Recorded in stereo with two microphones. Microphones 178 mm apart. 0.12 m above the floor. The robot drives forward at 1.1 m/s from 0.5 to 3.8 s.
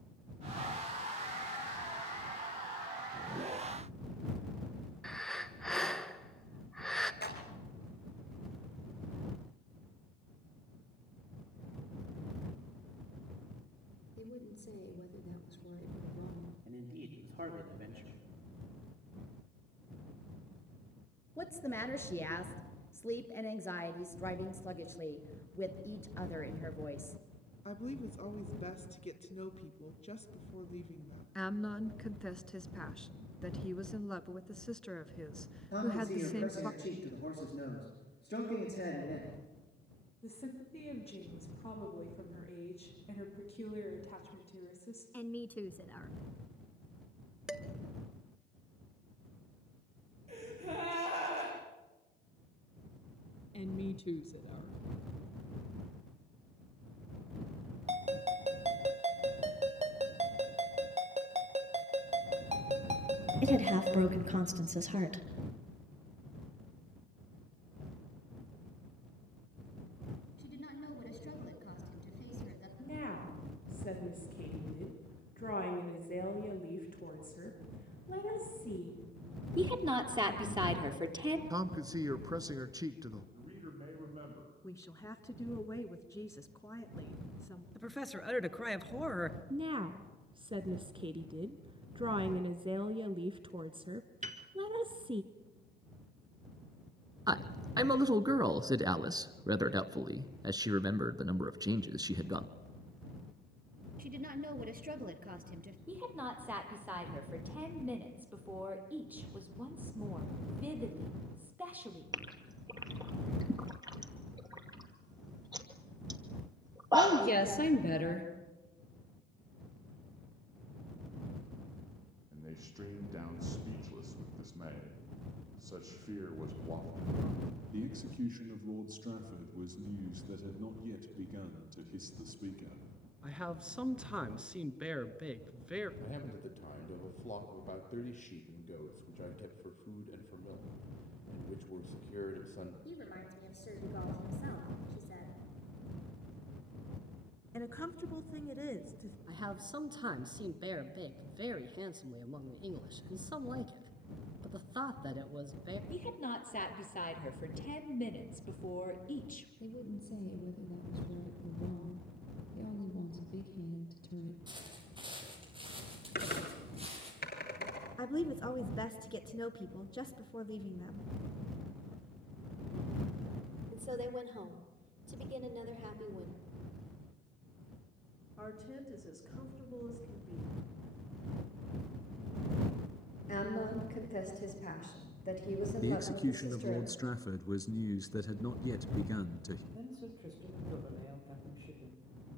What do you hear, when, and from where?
5.0 s breathing: centre (ahead or behind), 1.3 m
7.2 s a clap: 60° left (ahead or behind), 5 m
14.2 s a woman speaking: 75° left (ahead or behind), 4.5 m
16.6 s a man speaking: 60° right (ahead or behind), 9.5 m
21.4 s a woman speaking: 15° left (ahead or behind), 2.5 m
27.6 s a woman speaking: 35° left (ahead or behind), 1.9 m
31.4 s a woman speaking: 5° left (ahead or behind), 1.1 m
35.7 s a man speaking: 60° left (ahead or behind), 7 m
40.2 s a woman speaking: 35° left (ahead or behind), 6.5 m
45.1 s a woman speaking: 10° left (ahead or behind), 1.1 m
47.5 s dishes clattering: 5° right (ahead or behind), 1.2 m
50.3 s a gasp: 40° right (ahead or behind), 8.5 m
53.5 s a woman speaking: 35° left (ahead or behind), 1.7 m
57.9 s a ringtone: 40° right (ahead or behind), 2 m
63.4 s a woman speaking: 40° right (ahead or behind), 2.5 m
70.4 s a woman speaking: 75° left (ahead or behind), 6 m
72.8 s a woman speaking: 50° left (ahead or behind), 9 m
79.6 s a woman speaking: 25° right (ahead or behind), 3 m
81.5 s a man speaking: 20° right (ahead or behind), 1.5 m
83.3 s a man speaking: 35° right (ahead or behind), 9 m
84.6 s a woman speaking: 15° left (ahead or behind), 1.7 m
87.8 s a man speaking: centre (ahead or behind), 1.6 m
89.5 s a woman speaking: 30° right (ahead or behind), 1.1 m
94.2 s a piano: 45° right (ahead or behind), 1.8 m
97.3 s a man speaking: 20° right (ahead or behind), 1.2 m
104.0 s a woman speaking: 55° right (ahead or behind), 2.5 m
105.9 s a woman speaking: 10° right (ahead or behind), 4.5 m
112.1 s a gasp: 20° right (ahead or behind), 2.5 m
116.9 s a woman speaking: 55° left (ahead or behind), 3.5 m
122.3 s a man speaking: 20° right (ahead or behind), 5.5 m
127.7 s a man speaking: 50° right (ahead or behind), 5 m
133.2 s a man speaking: 5° right (ahead or behind), 1.4 m
136.0 s a man speaking: 45° left (ahead or behind), 4.5 m
142.8 s a woman speaking: 70° left (ahead or behind), 5.5 m
147.5 s a woman speaking: 15° left (ahead or behind), 1.7 m
149.3 s a man speaking: 25° right (ahead or behind), 1.6 m
155.9 s a woman speaking: 50° left (ahead or behind), 3.5 m
159.6 s a woman speaking: 60° left (ahead or behind), 4 m
164.5 s footsteps: 25° right (ahead or behind), 9.5 m; by 167.2 s 35° right (ahead or behind), 9.5 m
166.2 s typing on a keyboard: 60° left (ahead or behind), 5.5 m
168.0 s a woman speaking: 25° left (ahead or behind), 1.7 m
173.7 s a woman speaking: 40° right (ahead or behind), 4.5 m
178.4 s a woman speaking: centre (ahead or behind), 7 m
183.3 s a woman speaking: 45° left (ahead or behind), 6 m
185.8 s a man speaking: 20° left (ahead or behind), 1.2 m
189.7 s a man speaking: 20° right (ahead or behind), 7.5 m